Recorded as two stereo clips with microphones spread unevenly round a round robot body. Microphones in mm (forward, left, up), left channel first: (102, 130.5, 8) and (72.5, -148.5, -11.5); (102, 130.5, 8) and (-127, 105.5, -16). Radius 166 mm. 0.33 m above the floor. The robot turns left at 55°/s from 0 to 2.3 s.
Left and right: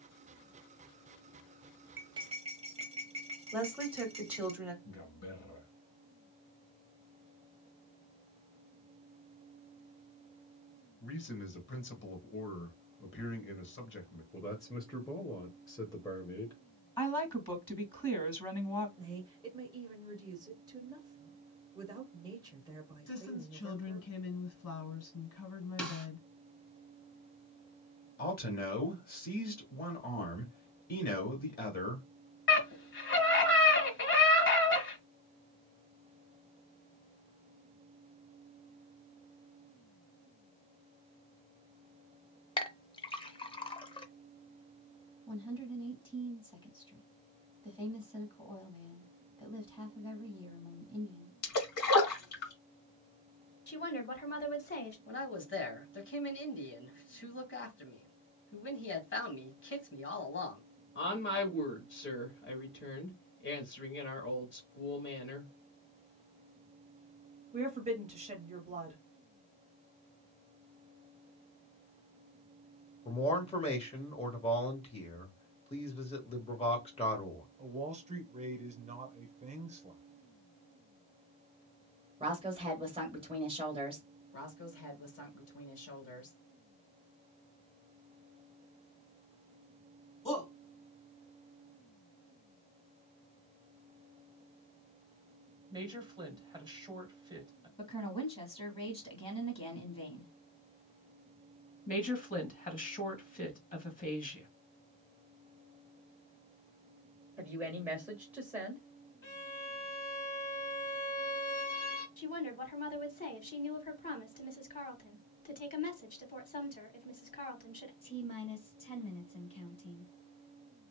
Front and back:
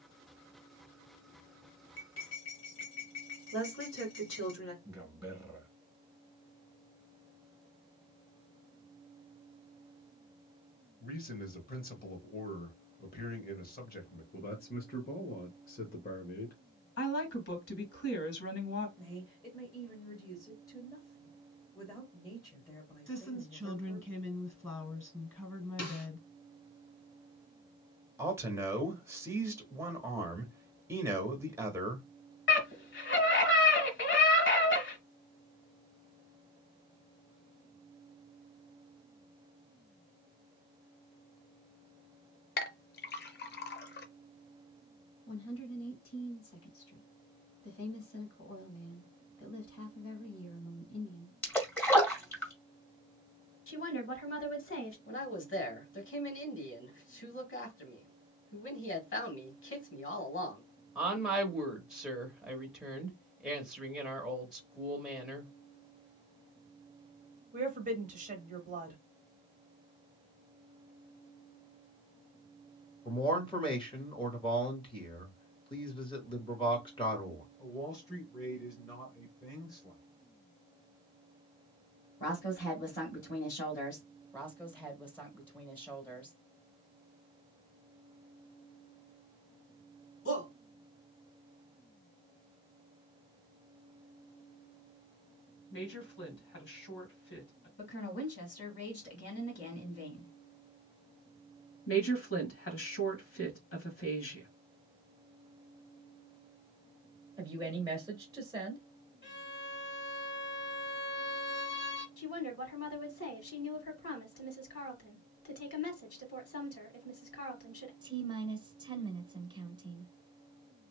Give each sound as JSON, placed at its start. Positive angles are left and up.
{"t": 2.0, "sound": "cutlery clinking", "azimuth_deg": -15, "distance_m": 1.1}
{"t": 3.5, "sound": "a woman speaking", "azimuth_deg": -15, "distance_m": 1.7}
{"t": 4.8, "sound": "a man speaking", "azimuth_deg": 100, "distance_m": 1.9}
{"t": 11.0, "sound": "a man speaking", "azimuth_deg": 50, "distance_m": 1.4}
{"t": 14.3, "sound": "a man speaking", "azimuth_deg": 10, "distance_m": 1.0}
{"t": 17.0, "sound": "a woman speaking", "azimuth_deg": 10, "distance_m": 2.5}
{"t": 19.0, "sound": "a woman speaking", "azimuth_deg": -60, "distance_m": 0.9}
{"t": 23.1, "sound": "a woman speaking", "azimuth_deg": 85, "distance_m": 2.5}
{"t": 25.8, "sound": "a snare drum", "azimuth_deg": -5, "distance_m": 1.3}
{"t": 28.2, "sound": "a man speaking", "azimuth_deg": 125, "distance_m": 1.4}
{"t": 32.5, "sound": "a scream", "azimuth_deg": 40, "distance_m": 2.0}
{"t": 42.6, "sound": "a clink", "azimuth_deg": 15, "distance_m": 0.6}
{"t": 45.3, "sound": "a woman speaking", "azimuth_deg": 10, "distance_m": 2.0}
{"t": 51.4, "sound": "a splash", "azimuth_deg": 90, "distance_m": 1.9}
{"t": 53.7, "sound": "a woman speaking", "azimuth_deg": 30, "distance_m": 2.0}
{"t": 55.1, "sound": "a man speaking", "azimuth_deg": 40, "distance_m": 1.9}
{"t": 61.0, "sound": "a woman speaking", "azimuth_deg": 110, "distance_m": 1.0}
{"t": 67.5, "sound": "a woman speaking", "azimuth_deg": -150, "distance_m": 1.0}
{"t": 73.0, "sound": "a man speaking", "azimuth_deg": 50, "distance_m": 1.2}
{"t": 77.6, "sound": "a man speaking", "azimuth_deg": -70, "distance_m": 1.1}
{"t": 82.2, "sound": "a woman speaking", "azimuth_deg": -40, "distance_m": 1.3}
{"t": 84.3, "sound": "a woman speaking", "azimuth_deg": 90, "distance_m": 1.7}
{"t": 90.2, "sound": "a shout", "azimuth_deg": 15, "distance_m": 1.9}
{"t": 95.7, "sound": "a woman speaking", "azimuth_deg": -30, "distance_m": 2.0}
{"t": 97.8, "sound": "a woman speaking", "azimuth_deg": 15, "distance_m": 2.0}
{"t": 101.9, "sound": "a woman speaking", "azimuth_deg": 25, "distance_m": 1.7}
{"t": 107.4, "sound": "a woman speaking", "azimuth_deg": -160, "distance_m": 1.2}
{"t": 109.2, "sound": "a violin", "azimuth_deg": 45, "distance_m": 2.5}
{"t": 112.2, "sound": "a woman speaking", "azimuth_deg": 20, "distance_m": 2.0}
{"t": 118.0, "sound": "a woman speaking", "azimuth_deg": 145, "distance_m": 1.0}